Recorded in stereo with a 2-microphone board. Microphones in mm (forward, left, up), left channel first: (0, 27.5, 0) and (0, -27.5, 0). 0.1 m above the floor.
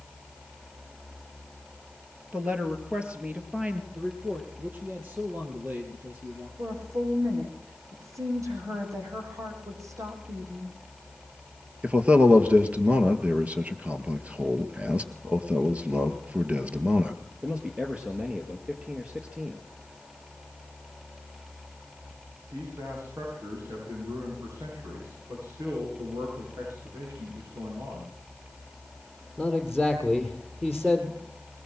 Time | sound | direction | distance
2.3 | a woman speaking | 20° right (ahead or behind) | 2.5 m
3.9 | a man speaking | 35° right (ahead or behind) | 2.5 m
6.6 | a woman speaking | 70° right (ahead or behind) | 6 m
11.8 | a man speaking | 25° right (ahead or behind) | 1.7 m
17.4 | a man speaking | 15° right (ahead or behind) | 2 m
22.5 | a man speaking | 75° right (ahead or behind) | 8 m
29.4 | a man speaking | 10° right (ahead or behind) | 2.5 m